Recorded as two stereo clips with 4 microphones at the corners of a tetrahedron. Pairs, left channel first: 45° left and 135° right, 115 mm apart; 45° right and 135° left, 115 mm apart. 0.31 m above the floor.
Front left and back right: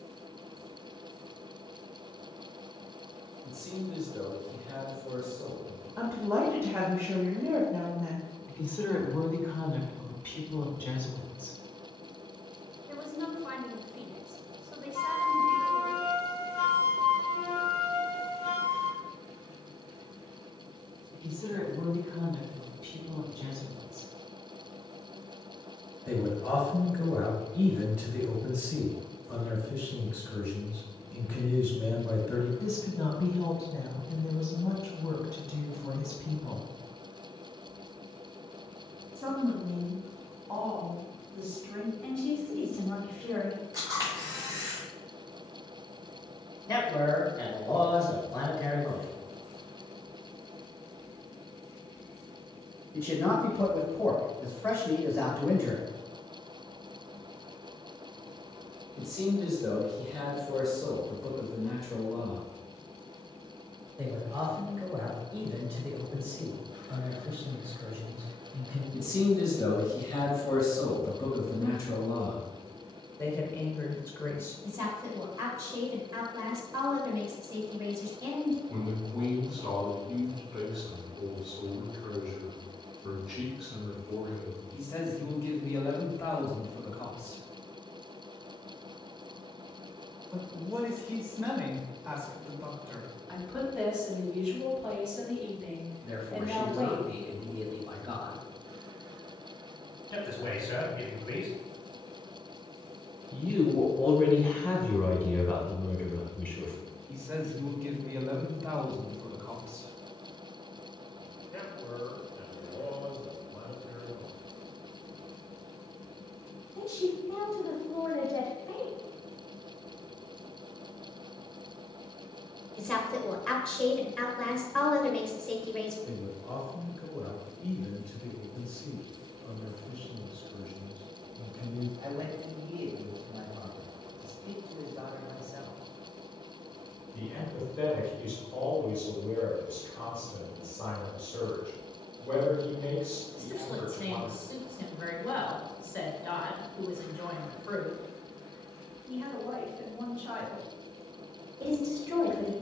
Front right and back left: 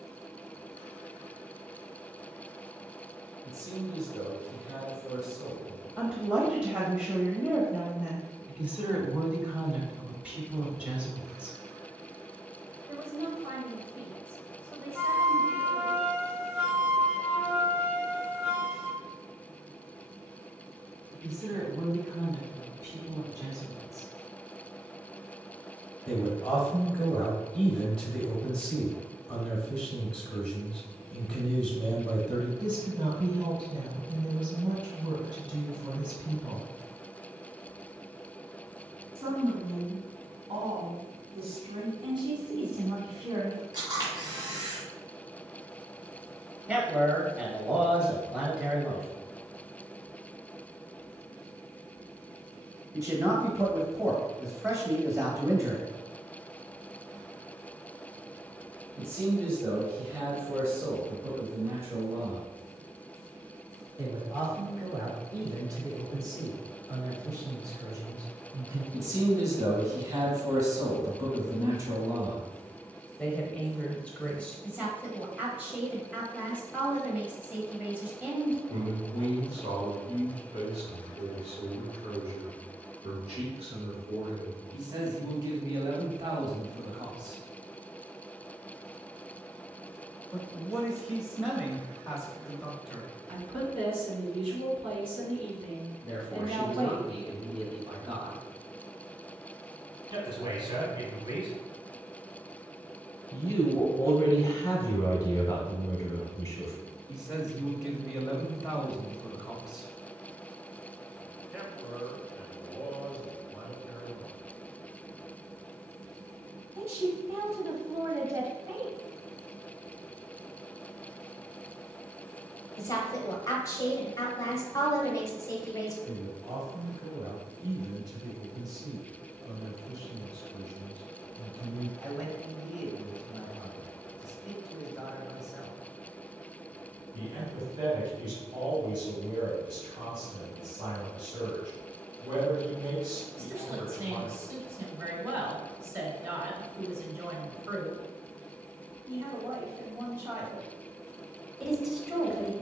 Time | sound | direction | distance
3.4 | a man speaking | 125° left | 1.4 m
6.0 | a woman speaking | 160° right | 0.9 m
8.5 | a woman speaking | 80° left | 0.9 m
12.9 | a woman speaking | 160° left | 1.0 m
14.9 | a flute | 65° left | 0.9 m
21.1 | a woman speaking | 175° right | 1.7 m
26.1 | a man speaking | 25° left | 1.2 m
32.6 | a woman speaking | 100° left | 1.9 m
39.1 | a woman speaking | 155° left | 1.9 m
42.0 | a woman speaking | 120° left | 2.0 m
43.7 | a camera shutter | 175° left | 1.5 m
46.7 | a man speaking | 65° left | 1.3 m
52.9 | a man speaking | 100° left | 1.7 m
59.0 | a man speaking | 140° left | 1.4 m
64.0 | a man speaking | 170° left | 1.6 m
68.9 | a man speaking | 90° left | 1.7 m
73.2 | a woman speaking | 15° left | 1.0 m
74.6 | a woman speaking | 165° right | 1.5 m
78.7 | a man speaking | 150° left | 2 m
84.7 | a man speaking | 105° left | 1.7 m
90.3 | a man speaking | 150° right | 1.0 m
93.3 | a woman speaking | 145° left | 2 m
96.0 | a man speaking | 160° left | 2.0 m
100.1 | a man speaking | 95° left | 1.8 m
103.3 | a woman speaking | 20° right | 1.2 m
107.1 | a man speaking | 150° right | 0.9 m
111.5 | a man speaking | 80° left | 1.4 m
116.8 | a woman speaking | 85° left | 1.4 m
122.8 | a woman speaking | 30° right | 1.0 m
126.0 | a man speaking | 120° left | 1.3 m
132.0 | a man speaking | 140° right | 1.5 m
137.1 | a man speaking | 120° left | 2.0 m
143.3 | a woman speaking | 100° left | 1.2 m
149.1 | a woman speaking | 170° left | 1.6 m
151.6 | a woman speaking | 145° right | 1.4 m